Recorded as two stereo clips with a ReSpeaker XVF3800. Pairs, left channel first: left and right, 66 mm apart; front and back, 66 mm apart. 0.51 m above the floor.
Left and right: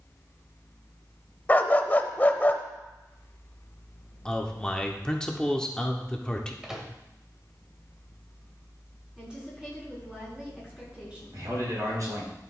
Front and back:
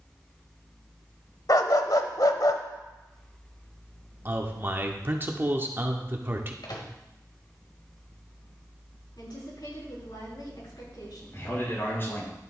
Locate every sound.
1.5 s a dog barking: 25° left, 0.6 m
4.2 s a man speaking: 160° left, 1.0 m
6.6 s a microwave: 5° right, 1.5 m
9.2 s a woman speaking: 10° right, 4.5 m
11.3 s a man speaking: 55° right, 4.5 m